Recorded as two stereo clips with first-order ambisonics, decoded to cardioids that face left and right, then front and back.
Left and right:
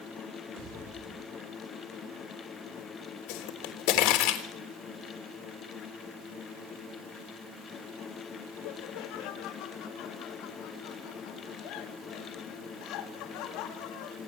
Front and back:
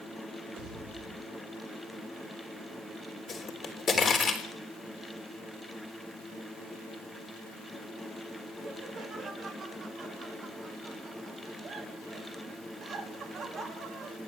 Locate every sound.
0.5 s a pop: 145° right, 7.5 m
3.3 s a pop: 75° left, 3.5 m
8.6 s laughter: 115° left, 4 m